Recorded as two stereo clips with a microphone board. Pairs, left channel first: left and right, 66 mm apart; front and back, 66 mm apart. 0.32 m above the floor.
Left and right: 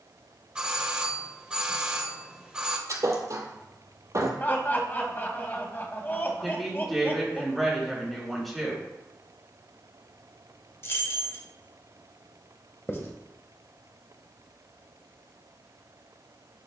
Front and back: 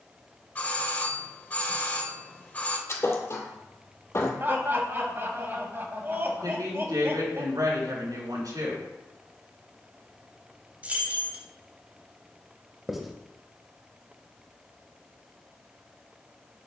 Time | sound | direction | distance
0.6 | a doorbell | 25° right | 1.4 m
2.9 | a thud | 50° right | 1.9 m
4.4 | laughter | 140° left | 2.5 m
6.4 | a woman speaking | straight behind | 4.5 m
10.8 | keys jangling | 120° left | 1.2 m
12.9 | writing | 95° left | 1.5 m